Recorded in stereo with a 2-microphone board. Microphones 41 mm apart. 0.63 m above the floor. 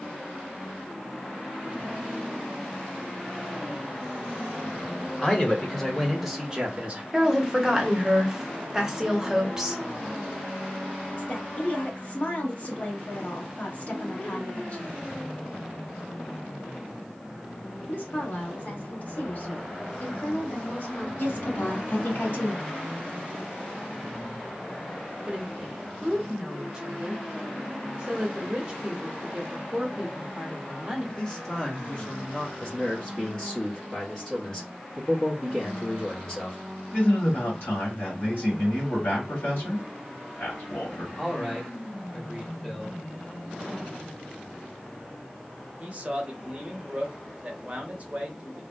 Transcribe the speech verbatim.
I knew it because I went in to see Jeff in his... Carol had forgotten her facile hopes. It's that idiotic smile that's to blame for it all. God, step on my hand eventually. Miss Carlyle is asking to see you, sir. Did Colonel Beverly smile? Yes, Papa. I think I do. But if they could know each other, so that the rich people could give the poor people part of their money. This time, he shall not. His nerves being soothed by the stillness, Bobo began to enjoy himself. Isn't it about time that lazy Indian were back, Professor? Asked Walter. All right, agreed Bill. He saw the gleaming brook that wound its way through the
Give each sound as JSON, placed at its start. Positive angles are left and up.
{"t": 5.2, "sound": "a man speaking", "side_deg": 25, "distance_m": 1.3}
{"t": 7.1, "sound": "a woman speaking", "side_deg": -15, "distance_m": 0.8}
{"t": 11.2, "sound": "a woman speaking", "side_deg": 40, "distance_m": 1.1}
{"t": 17.9, "sound": "a woman speaking", "side_deg": 45, "distance_m": 1.2}
{"t": 21.2, "sound": "a woman speaking", "side_deg": 60, "distance_m": 1.2}
{"t": 25.3, "sound": "a woman speaking", "side_deg": -25, "distance_m": 1.0}
{"t": 31.1, "sound": "a man speaking", "side_deg": 15, "distance_m": 1.0}
{"t": 32.6, "sound": "a man speaking", "side_deg": 20, "distance_m": 0.9}
{"t": 36.9, "sound": "a man speaking", "side_deg": 55, "distance_m": 1.4}
{"t": 41.2, "sound": "a man speaking", "side_deg": 10, "distance_m": 1.2}
{"t": 45.8, "sound": "a man speaking", "side_deg": -35, "distance_m": 1.0}